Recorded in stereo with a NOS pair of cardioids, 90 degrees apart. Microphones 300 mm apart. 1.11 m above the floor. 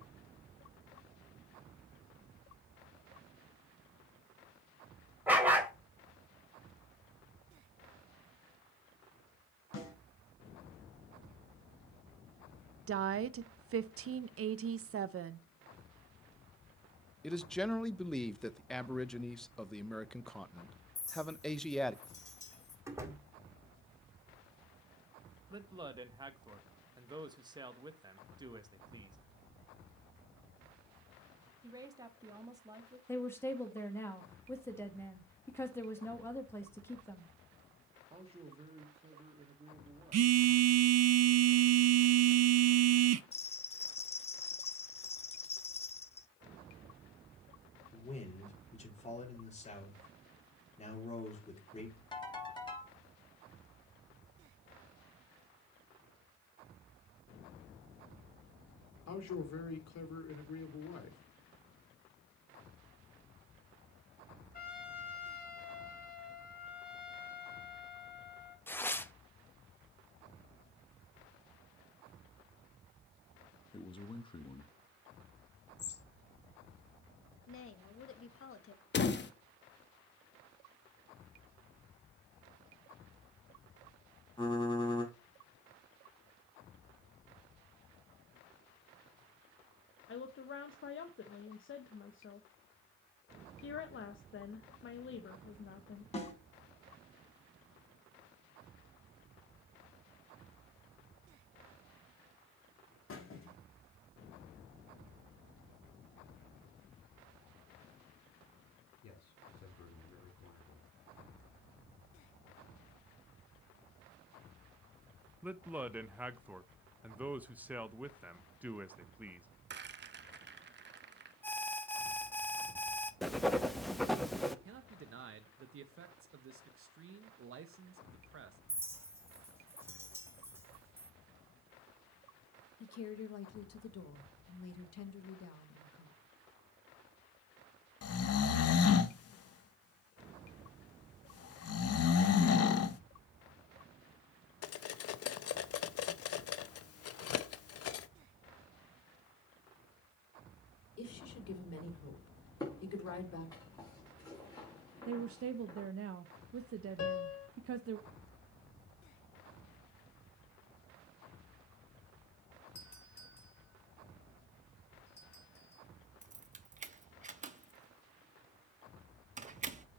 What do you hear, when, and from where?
5.3 s a dog barking: 5° right, 2.5 m
9.7 s a snare drum: 55° left, 4.5 m
12.9 s a woman speaking: 50° right, 0.8 m
17.2 s a man speaking: straight ahead, 0.6 m
20.9 s a clink: 25° left, 6 m
22.9 s a door slam: 10° right, 1.8 m
25.5 s a man speaking: 15° right, 1.3 m
31.6 s a woman speaking: 10° right, 1.8 m
33.1 s a woman speaking: 10° left, 1.7 m
38.1 s a man speaking: 20° right, 2.5 m
40.1 s a phone buzzing: 60° right, 0.7 m
43.3 s a bell: 20° left, 0.7 m
47.9 s a man speaking: 20° left, 4 m
52.1 s a ringtone: 15° left, 4.5 m
59.1 s a man speaking: 60° left, 2.5 m
64.5 s a trumpet: 30° left, 5 m
68.7 s tearing paper: 5° left, 0.9 m
73.7 s a man speaking: 15° left, 1.0 m
75.8 s a bird: 35° left, 0.7 m
77.5 s a woman speaking: 45° left, 1.7 m
78.9 s a door slam: 35° left, 1.0 m
84.4 s typing on a keyboard: 15° left, 3.5 m
90.1 s a woman speaking: 45° left, 1.1 m
96.1 s a snare drum: 20° left, 5.5 m
103.1 s a squeak: 45° left, 3.5 m
109.0 s a man speaking: 60° left, 4.5 m
115.4 s a man speaking: 5° right, 0.6 m
119.7 s a rattle: 35° right, 0.9 m
121.4 s an alarm: 5° left, 1.0 m
123.2 s writing: straight ahead, 0.8 m
124.7 s a man speaking: 45° right, 1.0 m
128.7 s a clink: 10° right, 1.5 m
132.8 s a woman speaking: 55° left, 1.5 m
138.0 s snoring: 55° left, 1.0 m
144.6 s cutlery clinking: 55° left, 0.7 m
151.0 s a woman speaking: 55° left, 3 m
152.6 s footsteps: 15° left, 4 m
155.1 s a woman speaking: 50° right, 0.8 m
157.0 s a piano: 60° left, 2.5 m
162.8 s a doorbell: 35° left, 3.5 m
166.2 s keys jangling: 25° right, 1.1 m